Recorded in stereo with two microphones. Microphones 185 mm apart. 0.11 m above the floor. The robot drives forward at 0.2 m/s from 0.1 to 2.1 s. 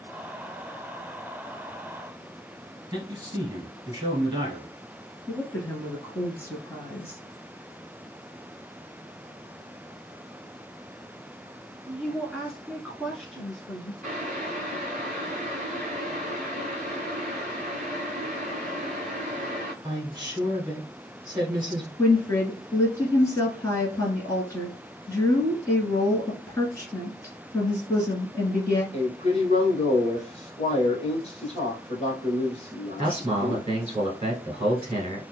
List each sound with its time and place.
2.9 s a man speaking: 25° right (ahead or behind), 1.3 m
5.3 s a woman speaking: 15° left (ahead or behind), 1.2 m
11.9 s a woman speaking: centre (ahead or behind), 1.1 m
14.0 s boiling: 50° right (ahead or behind), 0.6 m
19.8 s a woman speaking: 25° right (ahead or behind), 1.5 m
22.0 s a woman speaking: 15° left (ahead or behind), 1.4 m
28.9 s a man speaking: 35° left (ahead or behind), 1.4 m
33.0 s a man speaking: 35° right (ahead or behind), 1.3 m